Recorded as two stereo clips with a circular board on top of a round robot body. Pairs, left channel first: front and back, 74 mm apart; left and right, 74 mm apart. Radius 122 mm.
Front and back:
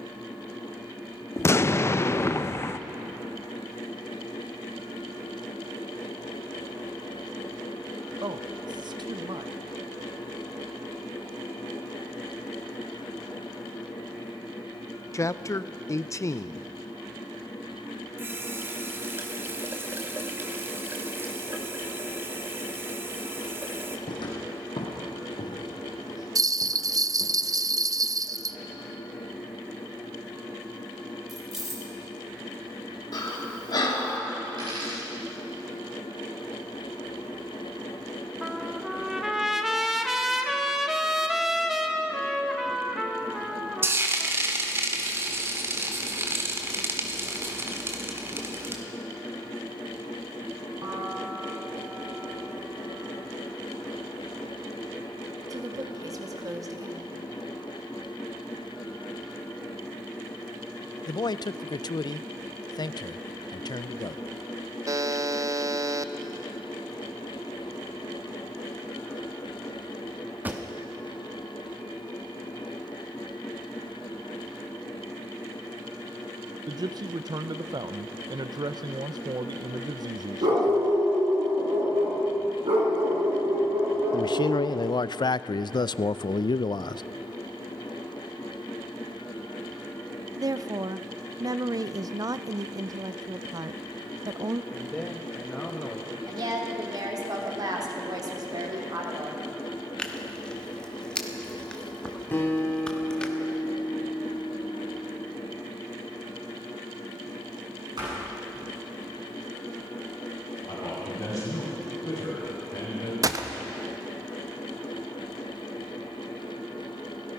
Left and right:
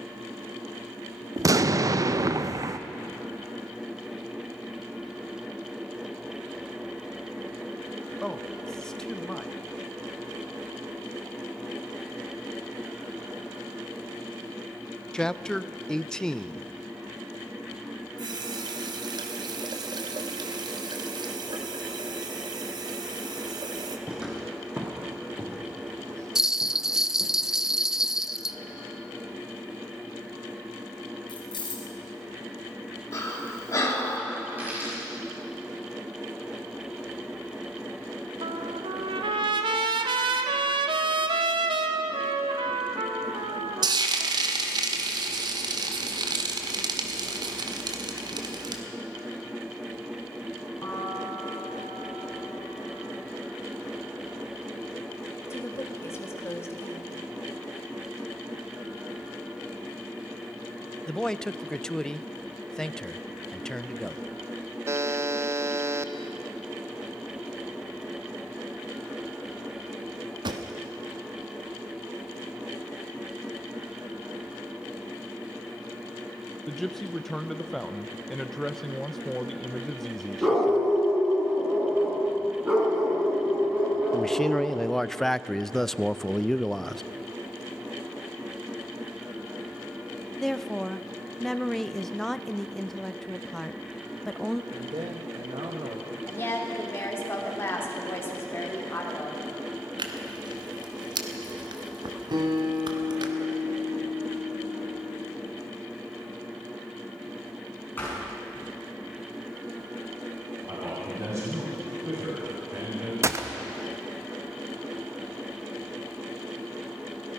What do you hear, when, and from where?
1.4 s an explosion: 55° right, 0.7 m
8.2 s a man speaking: 170° left, 1.0 m
15.1 s a man speaking: 15° left, 0.7 m
18.2 s a running tap: 115° right, 1.2 m
24.1 s footsteps: 10° right, 3.5 m; by 27.4 s 60° right, 2.5 m
26.4 s a bell: 170° right, 0.6 m
31.3 s keys jangling: 95° left, 3.5 m
33.1 s breathing: 40° left, 3 m
34.5 s a dropped coin: 155° right, 7.5 m
38.4 s a trumpet: 90° right, 1.0 m
43.8 s frying: 120° right, 1.5 m
50.8 s a piano: 145° left, 4 m
55.5 s a woman speaking: 145° left, 2 m
61.1 s a man speaking: 10° left, 0.6 m
64.9 s a buzzer: 140° right, 0.7 m
70.4 s a pop: 110° right, 0.5 m
76.7 s a man speaking: 175° left, 0.6 m
80.4 s a dog barking: 165° right, 5.5 m
84.1 s a man speaking: 5° left, 0.5 m
90.4 s a woman speaking: 175° left, 0.6 m
94.7 s a man speaking: 75° right, 1.4 m
96.3 s a woman speaking: 150° left, 3 m
100.0 s tearing paper: 80° right, 1.4 m
102.3 s a guitar: 65° right, 2.5 m
108.0 s a door slam: 155° left, 7.5 m
110.6 s a man speaking: 40° right, 6.5 m
113.2 s a gunshot: 140° right, 1.1 m